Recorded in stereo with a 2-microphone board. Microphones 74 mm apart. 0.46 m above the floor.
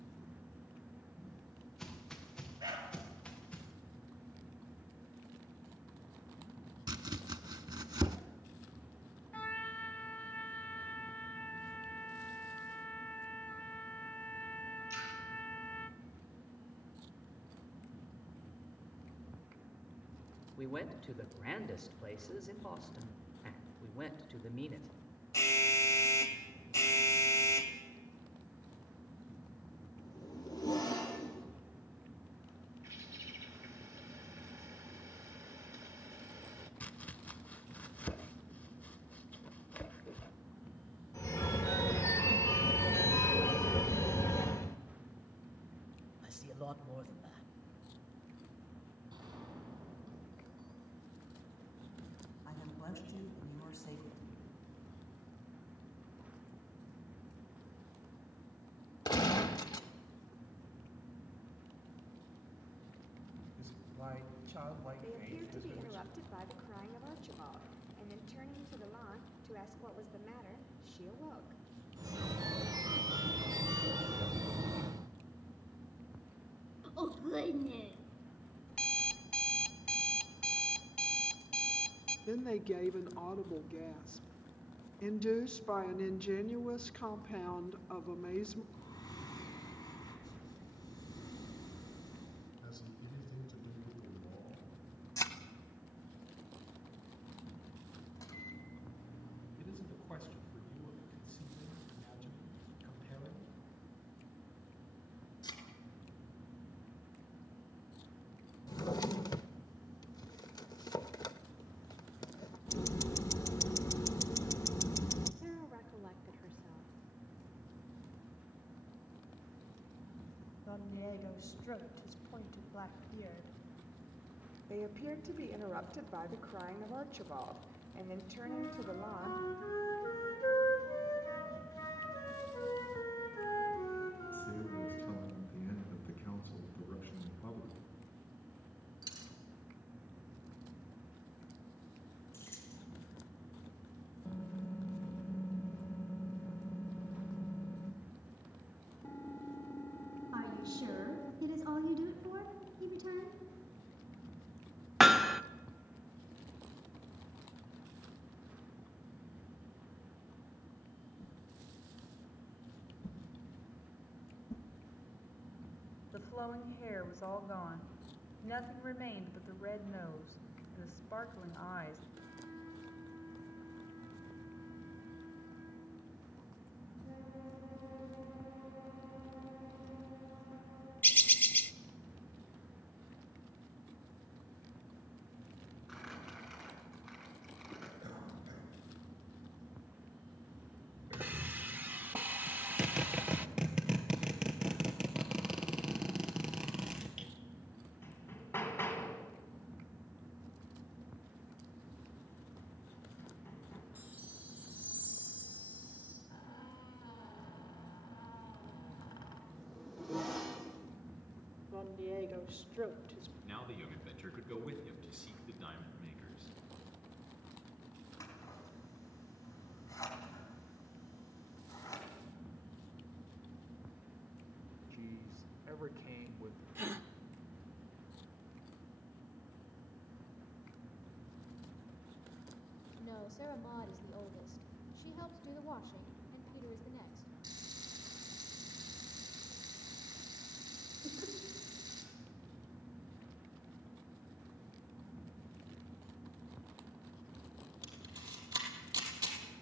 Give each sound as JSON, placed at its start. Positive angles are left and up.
{"t": 1.2, "sound": "footsteps", "side_deg": -5, "distance_m": 4.5}
{"t": 2.6, "sound": "a dog barking", "side_deg": -75, "distance_m": 4.0}
{"t": 6.9, "sound": "chopping", "side_deg": -65, "distance_m": 0.9}
{"t": 9.3, "sound": "a trumpet", "side_deg": 20, "distance_m": 0.5}
{"t": 14.9, "sound": "a splash", "side_deg": -40, "distance_m": 9.5}
{"t": 20.6, "sound": "a man speaking", "side_deg": 5, "distance_m": 1.2}
{"t": 25.3, "sound": "an alarm", "side_deg": 45, "distance_m": 2.0}
{"t": 30.0, "sound": "a zipper", "side_deg": 55, "distance_m": 7.0}
{"t": 32.8, "sound": "a bird", "side_deg": -45, "distance_m": 1.1}
{"t": 36.8, "sound": "chopping", "side_deg": 20, "distance_m": 0.6}
{"t": 41.1, "sound": "a phone ringing", "side_deg": 45, "distance_m": 1.0}
{"t": 46.2, "sound": "a man speaking", "side_deg": -15, "distance_m": 1.7}
{"t": 49.1, "sound": "a gunshot", "side_deg": -80, "distance_m": 4.5}
{"t": 52.5, "sound": "a woman speaking", "side_deg": 45, "distance_m": 3.0}
{"t": 59.0, "sound": "a gunshot", "side_deg": 70, "distance_m": 1.3}
{"t": 63.6, "sound": "a man speaking", "side_deg": -40, "distance_m": 3.0}
{"t": 65.0, "sound": "a woman speaking", "side_deg": -5, "distance_m": 1.3}
{"t": 72.0, "sound": "a phone ringing", "side_deg": -55, "distance_m": 0.5}
{"t": 76.8, "sound": "a woman speaking", "side_deg": -10, "distance_m": 0.8}
{"t": 78.7, "sound": "an alarm clock", "side_deg": 10, "distance_m": 0.8}
{"t": 82.3, "sound": "a woman speaking", "side_deg": 15, "distance_m": 0.8}
{"t": 88.7, "sound": "breathing", "side_deg": 60, "distance_m": 4.0}
{"t": 92.6, "sound": "a man speaking", "side_deg": 75, "distance_m": 4.5}
{"t": 95.2, "sound": "a thud", "side_deg": 45, "distance_m": 1.1}
{"t": 98.2, "sound": "a microwave", "side_deg": 50, "distance_m": 3.5}
{"t": 99.6, "sound": "a man speaking", "side_deg": 15, "distance_m": 3.5}
{"t": 105.4, "sound": "a thud", "side_deg": 85, "distance_m": 3.0}
{"t": 108.7, "sound": "a drawer", "side_deg": 60, "distance_m": 0.6}
{"t": 112.7, "sound": "ticking", "side_deg": 45, "distance_m": 0.7}
{"t": 115.4, "sound": "a woman speaking", "side_deg": -20, "distance_m": 0.9}
{"t": 120.7, "sound": "a woman speaking", "side_deg": 50, "distance_m": 2.5}
{"t": 124.7, "sound": "a woman speaking", "side_deg": -40, "distance_m": 1.5}
{"t": 128.4, "sound": "a flute", "side_deg": 55, "distance_m": 6.0}
{"t": 134.3, "sound": "a man speaking", "side_deg": 25, "distance_m": 5.0}
{"t": 139.0, "sound": "a dropped coin", "side_deg": -70, "distance_m": 3.0}
{"t": 142.3, "sound": "keys jangling", "side_deg": 35, "distance_m": 4.5}
{"t": 144.2, "sound": "typing on a keyboard", "side_deg": 30, "distance_m": 1.4}
{"t": 150.3, "sound": "a woman speaking", "side_deg": -75, "distance_m": 3.5}
{"t": 155.0, "sound": "hammering", "side_deg": -5, "distance_m": 0.7}
{"t": 161.2, "sound": "a whoosh", "side_deg": 45, "distance_m": 4.0}
{"t": 166.1, "sound": "a woman speaking", "side_deg": 40, "distance_m": 1.2}
{"t": 172.1, "sound": "a flute", "side_deg": -55, "distance_m": 5.5}
{"t": 177.0, "sound": "a violin", "side_deg": -55, "distance_m": 9.5}
{"t": 181.0, "sound": "a bird", "side_deg": 25, "distance_m": 0.5}
{"t": 185.9, "sound": "crumpling", "side_deg": -10, "distance_m": 5.0}
{"t": 188.0, "sound": "a cough", "side_deg": -80, "distance_m": 8.5}
{"t": 191.1, "sound": "a hiss", "side_deg": -25, "distance_m": 0.5}
{"t": 192.5, "sound": "a zipper", "side_deg": -15, "distance_m": 2.5}
{"t": 198.0, "sound": "hammering", "side_deg": 30, "distance_m": 2.5}
{"t": 203.9, "sound": "a chime", "side_deg": -25, "distance_m": 3.5}
{"t": 206.3, "sound": "a squeak", "side_deg": 85, "distance_m": 3.0}
{"t": 209.5, "sound": "a zipper", "side_deg": -5, "distance_m": 4.0}
{"t": 211.7, "sound": "a woman speaking", "side_deg": -30, "distance_m": 1.2}
{"t": 213.4, "sound": "a man speaking", "side_deg": -15, "distance_m": 4.0}
{"t": 218.2, "sound": "scissors", "side_deg": 50, "distance_m": 4.0}
{"t": 224.9, "sound": "a man speaking", "side_deg": -45, "distance_m": 1.0}
{"t": 226.8, "sound": "a gasp", "side_deg": -35, "distance_m": 0.9}
{"t": 233.0, "sound": "a woman speaking", "side_deg": 55, "distance_m": 1.1}
{"t": 237.4, "sound": "frying", "side_deg": -80, "distance_m": 4.5}
{"t": 241.0, "sound": "laughter", "side_deg": -35, "distance_m": 1.7}
{"t": 247.8, "sound": "a camera shutter", "side_deg": -65, "distance_m": 4.0}